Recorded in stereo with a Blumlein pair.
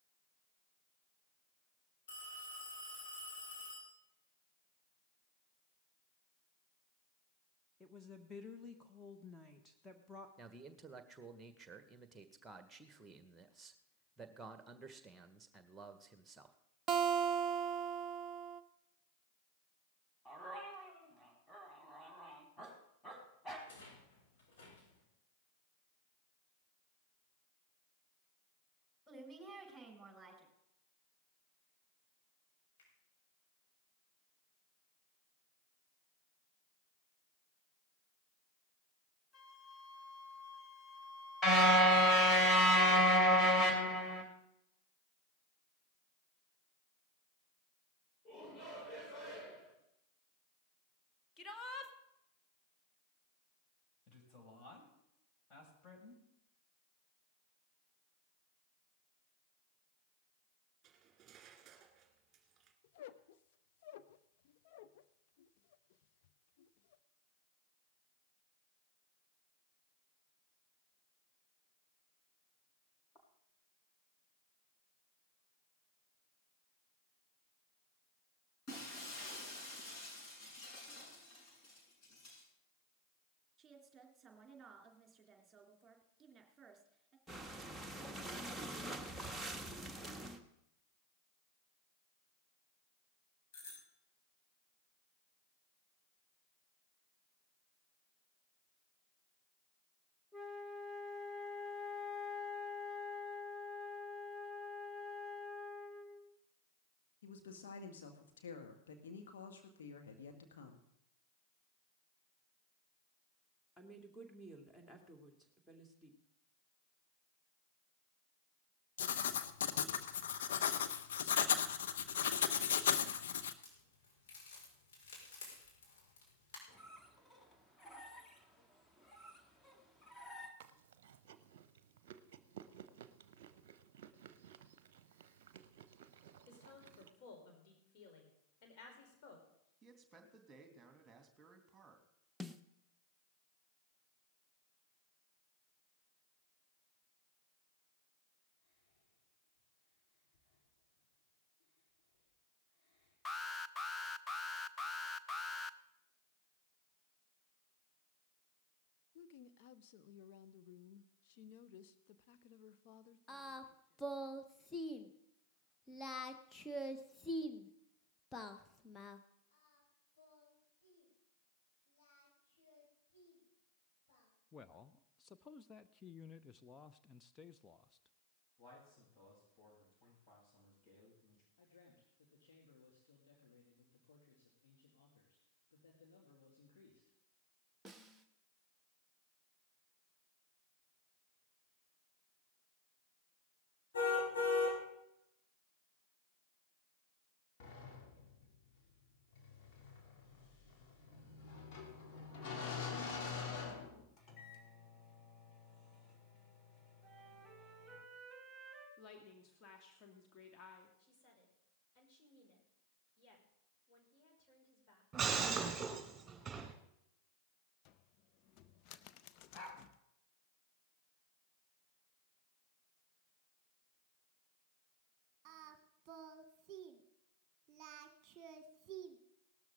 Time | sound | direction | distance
2.1 | a phone ringing | 65° left | 6 m
7.8 | a woman speaking | 10° left | 1.7 m
10.4 | a man speaking | 15° right | 1.6 m
16.9 | a guitar | 30° right | 0.7 m
20.2 | a dog barking | 15° left | 4.5 m
23.6 | a rattle | 55° left | 9 m
29.1 | a woman speaking | 10° right | 5.5 m
32.8 | a finger snap | 60° left | 7.5 m
39.3 | a flute | 25° left | 2 m
41.4 | a car horn | 15° left | 3 m
48.2 | a shout | 20° left | 6.5 m
51.4 | a shout | 15° left | 2 m
54.1 | a man speaking | 30° left | 6 m
60.8 | cutlery clinking | 30° right | 2 m
62.8 | a squeak | 55° left | 0.7 m
73.2 | footsteps | 25° left | 7 m
78.7 | breaking glass | 35° left | 8 m
83.6 | a woman speaking | 20° right | 3 m
87.3 | breathing | 5° right | 1.4 m
93.5 | a bicycle bell | 55° left | 6.5 m
100.3 | a flute | straight ahead | 1.1 m
107.2 | a woman speaking | 65° left | 1.6 m
113.8 | a woman speaking | 5° left | 3 m
119.0 | writing | 60° left | 0.9 m
123.6 | a crack | 60° left | 5.5 m
126.7 | a squeak | 10° left | 2 m
130.6 | chewing | 55° right | 0.8 m
136.5 | a woman speaking | 45° left | 4 m
139.8 | a man speaking | 15° right | 3 m
142.4 | a snare drum | 5° right | 0.8 m
148.6 | whispering | 50° left | 4 m
153.2 | an alarm | 10° left | 0.7 m
159.2 | a woman speaking | 50° left | 0.9 m
163.3 | singing | 15° left | 1.2 m
169.5 | singing | 60° left | 8.5 m
174.5 | a man speaking | 20° left | 0.7 m
178.6 | a man speaking | 40° left | 8.5 m
181.6 | a man speaking | 65° left | 2.5 m
187.8 | a snare drum | 10° right | 1.2 m
193.9 | a car horn | 65° left | 6 m
197.6 | a sliding door | 50° left | 3 m
204.2 | a microwave | 25° left | 3.5 m
207.0 | a flute | 10° right | 4.5 m
209.0 | a woman speaking | 35° left | 2 m
211.0 | a woman speaking | 40° left | 6 m
215.1 | breaking glass | 20° right | 3.5 m
217.8 | a cupboard door | 40° left | 0.6 m
219.5 | a dog barking | 30° left | 4 m
225.4 | singing | 35° right | 1.4 m